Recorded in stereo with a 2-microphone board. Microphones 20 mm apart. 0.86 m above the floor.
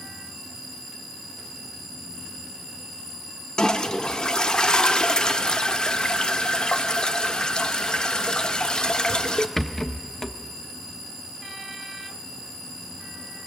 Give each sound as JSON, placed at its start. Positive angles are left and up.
{"t": 3.6, "sound": "a toilet flushing", "side_deg": 50, "distance_m": 0.8}
{"t": 9.6, "sound": "a rattle", "side_deg": 25, "distance_m": 0.7}